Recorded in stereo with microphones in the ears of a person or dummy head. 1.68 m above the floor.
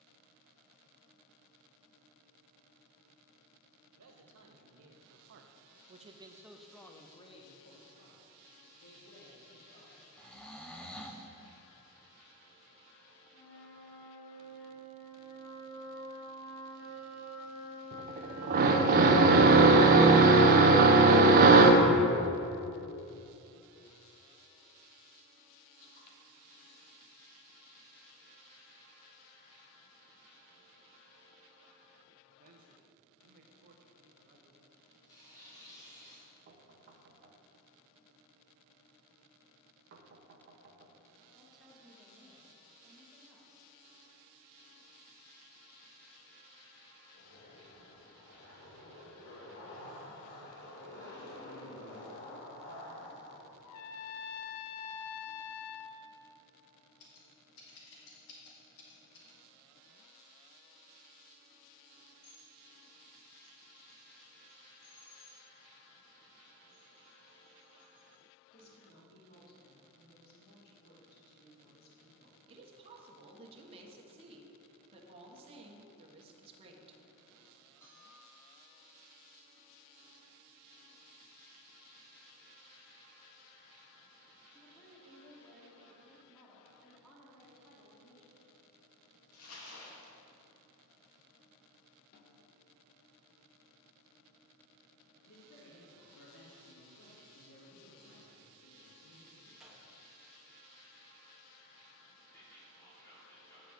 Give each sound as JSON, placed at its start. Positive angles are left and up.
{"t": 4.0, "sound": "a man speaking", "side_deg": -85, "distance_m": 1.6}
{"t": 10.2, "sound": "snoring", "side_deg": 5, "distance_m": 0.8}
{"t": 13.3, "sound": "a flute", "side_deg": 25, "distance_m": 1.6}
{"t": 17.9, "sound": "a drill", "side_deg": -45, "distance_m": 0.7}
{"t": 25.8, "sound": "a camera shutter", "side_deg": 50, "distance_m": 1.5}
{"t": 32.1, "sound": "a man speaking", "side_deg": -50, "distance_m": 0.9}
{"t": 34.8, "sound": "tearing paper", "side_deg": 25, "distance_m": 3.0}
{"t": 36.5, "sound": "knocking", "side_deg": -50, "distance_m": 0.9}
{"t": 41.4, "sound": "a woman speaking", "side_deg": 0, "distance_m": 2.5}
{"t": 47.1, "sound": "a zipper", "side_deg": 70, "distance_m": 3.0}
{"t": 53.6, "sound": "a trumpet", "side_deg": 75, "distance_m": 0.6}
{"t": 57.0, "sound": "scissors", "side_deg": 65, "distance_m": 1.8}
{"t": 62.2, "sound": "dishes clattering", "side_deg": 40, "distance_m": 3.0}
{"t": 68.5, "sound": "a woman speaking", "side_deg": 55, "distance_m": 2.5}
{"t": 72.5, "sound": "a woman speaking", "side_deg": -30, "distance_m": 1.4}
{"t": 77.8, "sound": "a bell", "side_deg": 15, "distance_m": 0.8}
{"t": 84.5, "sound": "a woman speaking", "side_deg": 5, "distance_m": 2.0}
{"t": 89.3, "sound": "crumpling", "side_deg": 80, "distance_m": 2.0}
{"t": 92.1, "sound": "a snare drum", "side_deg": 50, "distance_m": 0.9}
{"t": 95.3, "sound": "a man speaking", "side_deg": 70, "distance_m": 2.5}
{"t": 99.6, "sound": "a gunshot", "side_deg": 0, "distance_m": 1.3}
{"t": 102.3, "sound": "whispering", "side_deg": 20, "distance_m": 3.5}